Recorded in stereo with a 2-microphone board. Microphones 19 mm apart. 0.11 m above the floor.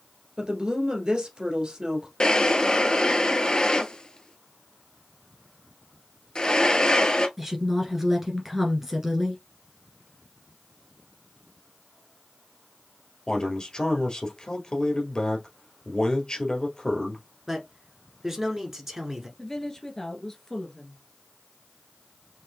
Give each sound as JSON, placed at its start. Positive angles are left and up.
{"t": 0.4, "sound": "a woman speaking", "side_deg": -40, "distance_m": 1.6}
{"t": 2.2, "sound": "a drawer", "side_deg": 50, "distance_m": 0.6}
{"t": 7.4, "sound": "a woman speaking", "side_deg": -10, "distance_m": 1.7}
{"t": 13.3, "sound": "a man speaking", "side_deg": 50, "distance_m": 1.7}
{"t": 17.5, "sound": "a man speaking", "side_deg": -15, "distance_m": 1.1}
{"t": 19.4, "sound": "a woman speaking", "side_deg": 20, "distance_m": 1.3}